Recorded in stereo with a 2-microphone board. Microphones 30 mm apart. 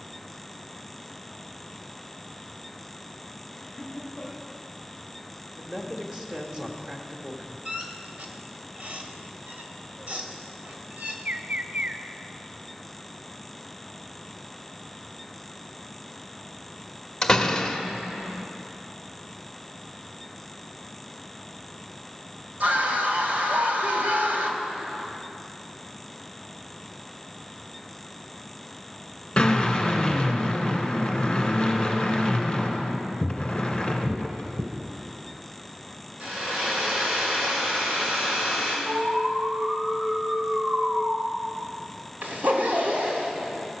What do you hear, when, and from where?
3.6 s laughter: 25° left (ahead or behind), 2 m
5.6 s a man speaking: 30° right (ahead or behind), 1.4 m
7.7 s a squeak: 50° right (ahead or behind), 1.4 m
11.2 s a bird: 60° right (ahead or behind), 0.6 m
17.2 s a door slam: 20° left (ahead or behind), 1.1 m
22.6 s a scream: 65° right (ahead or behind), 1.9 m
29.4 s a drill: 35° left (ahead or behind), 1.8 m
36.2 s a hair dryer: 35° right (ahead or behind), 4 m
38.9 s an alarm: 40° right (ahead or behind), 4.5 m
42.2 s a zipper: 65° right (ahead or behind), 2.5 m